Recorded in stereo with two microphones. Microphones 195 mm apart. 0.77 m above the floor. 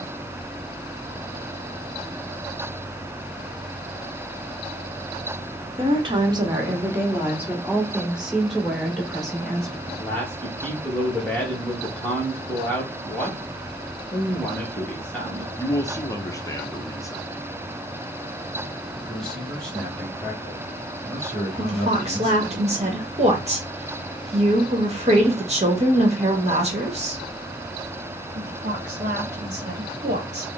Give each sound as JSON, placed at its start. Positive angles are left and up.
{"t": 5.8, "sound": "a woman speaking", "side_deg": -30, "distance_m": 1.0}
{"t": 9.9, "sound": "a man speaking", "side_deg": 10, "distance_m": 1.2}
{"t": 15.6, "sound": "a man speaking", "side_deg": 15, "distance_m": 0.7}
{"t": 19.1, "sound": "a man speaking", "side_deg": 5, "distance_m": 1.9}
{"t": 21.6, "sound": "a woman speaking", "side_deg": -35, "distance_m": 1.1}
{"t": 28.4, "sound": "a woman speaking", "side_deg": -45, "distance_m": 1.1}